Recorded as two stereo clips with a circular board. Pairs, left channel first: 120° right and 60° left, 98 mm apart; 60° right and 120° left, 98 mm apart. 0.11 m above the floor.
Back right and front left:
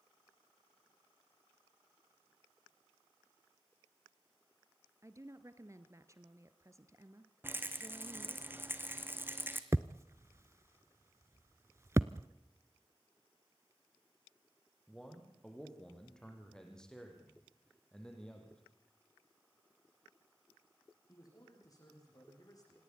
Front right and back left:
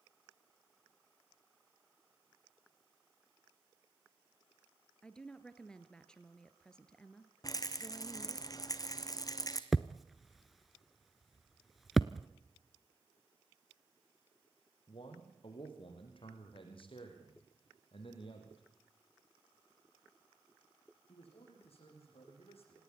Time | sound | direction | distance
5.0 | a woman speaking | 20° left | 1.5 m
7.4 | a rattle | 10° right | 1.3 m
9.7 | hammering | 30° left | 0.6 m
14.9 | a man speaking | 35° right | 5 m
21.1 | a man speaking | 70° right | 8 m